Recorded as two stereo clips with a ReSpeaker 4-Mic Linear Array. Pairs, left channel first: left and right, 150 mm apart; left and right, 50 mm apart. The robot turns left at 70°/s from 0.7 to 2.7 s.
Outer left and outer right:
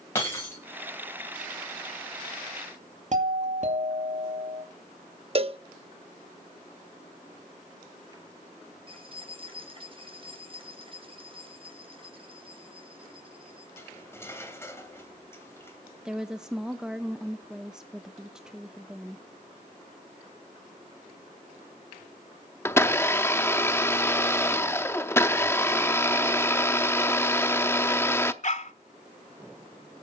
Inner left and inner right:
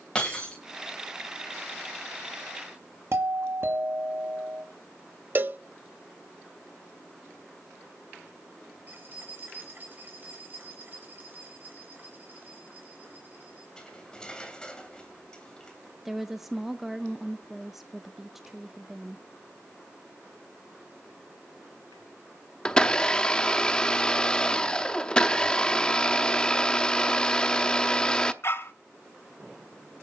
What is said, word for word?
There was a small garden on the place where the beech tree had been.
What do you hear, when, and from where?
0.1 s breaking glass: 20° left (ahead or behind), 9.5 m
3.1 s a doorbell: 55° right (ahead or behind), 2.5 m
5.3 s a cowbell: 40° right (ahead or behind), 0.6 m
8.9 s keys jangling: 35° right (ahead or behind), 5.5 m
13.8 s cutlery clinking: 15° left (ahead or behind), 2.5 m
16.1 s a woman speaking: 5° right (ahead or behind), 0.7 m
22.6 s a blender: 15° left (ahead or behind), 0.7 m
28.4 s a dog barking: 50° left (ahead or behind), 0.9 m